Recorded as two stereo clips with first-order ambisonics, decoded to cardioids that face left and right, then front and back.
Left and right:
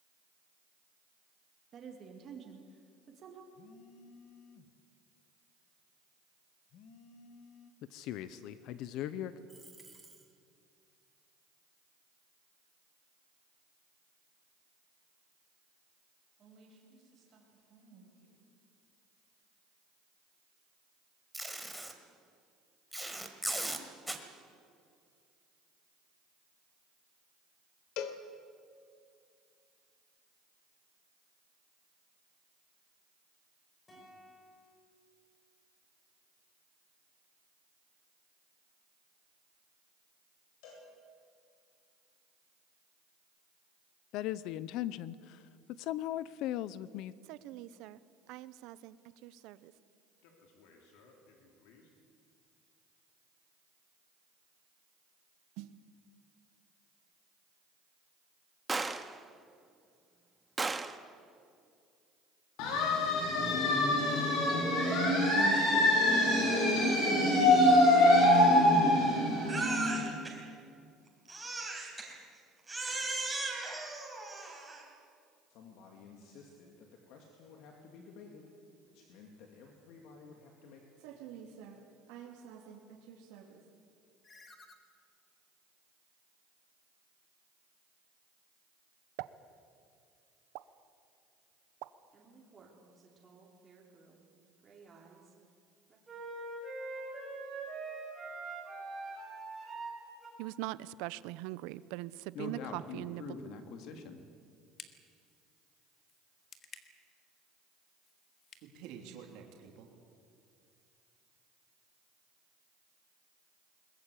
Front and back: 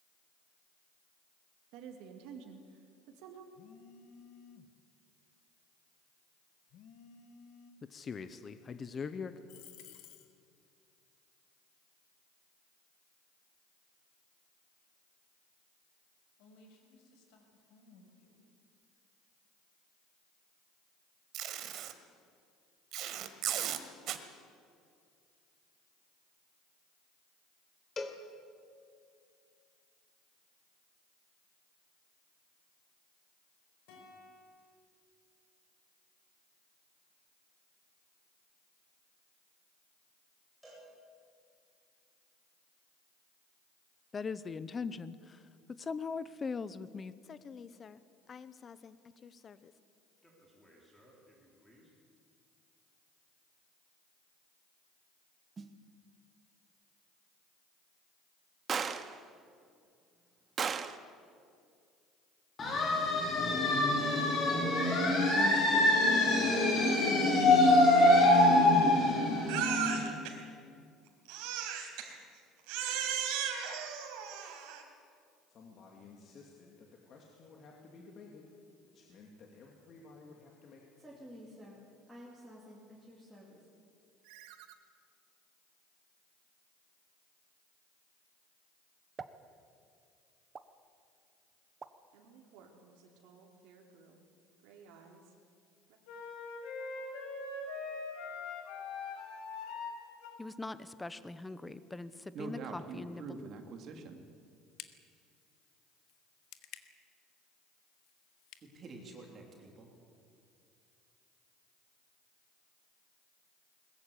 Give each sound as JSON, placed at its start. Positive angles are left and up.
{"t": 1.7, "sound": "a woman speaking", "azimuth_deg": -150, "distance_m": 2.0}
{"t": 3.5, "sound": "a phone buzzing", "azimuth_deg": 45, "distance_m": 1.3}
{"t": 7.8, "sound": "a man speaking", "azimuth_deg": 65, "distance_m": 0.7}
{"t": 9.5, "sound": "a dropped coin", "azimuth_deg": -5, "distance_m": 2.5}
{"t": 16.4, "sound": "a woman speaking", "azimuth_deg": -25, "distance_m": 6.0}
{"t": 21.3, "sound": "tape being pulled", "azimuth_deg": 180, "distance_m": 1.5}
{"t": 28.0, "sound": "a cowbell", "azimuth_deg": 70, "distance_m": 1.8}
{"t": 33.9, "sound": "a guitar", "azimuth_deg": 20, "distance_m": 6.0}
{"t": 40.6, "sound": "a cowbell", "azimuth_deg": 100, "distance_m": 8.5}
{"t": 44.1, "sound": "a woman speaking", "azimuth_deg": 70, "distance_m": 0.6}
{"t": 47.2, "sound": "a woman speaking", "azimuth_deg": -65, "distance_m": 0.8}
{"t": 50.2, "sound": "a man speaking", "azimuth_deg": 85, "distance_m": 3.5}
{"t": 55.6, "sound": "a snare drum", "azimuth_deg": -110, "distance_m": 1.1}
{"t": 58.7, "sound": "a gunshot", "azimuth_deg": -160, "distance_m": 0.8}
{"t": 62.6, "sound": "a siren", "azimuth_deg": 70, "distance_m": 4.0}
{"t": 69.5, "sound": "a baby crying", "azimuth_deg": -175, "distance_m": 3.5}
{"t": 75.5, "sound": "a man speaking", "azimuth_deg": 60, "distance_m": 2.5}
{"t": 81.0, "sound": "a woman speaking", "azimuth_deg": -90, "distance_m": 3.0}
{"t": 84.2, "sound": "a ringtone", "azimuth_deg": 160, "distance_m": 1.7}
{"t": 89.2, "sound": "a pop", "azimuth_deg": -110, "distance_m": 0.8}
{"t": 92.1, "sound": "a woman speaking", "azimuth_deg": -165, "distance_m": 3.0}
{"t": 96.1, "sound": "a flute", "azimuth_deg": -10, "distance_m": 6.5}
{"t": 100.4, "sound": "a woman speaking", "azimuth_deg": -85, "distance_m": 0.7}
{"t": 102.3, "sound": "a man speaking", "azimuth_deg": 130, "distance_m": 2.5}
{"t": 104.8, "sound": "a crack", "azimuth_deg": 35, "distance_m": 1.3}
{"t": 108.6, "sound": "a man speaking", "azimuth_deg": -120, "distance_m": 3.0}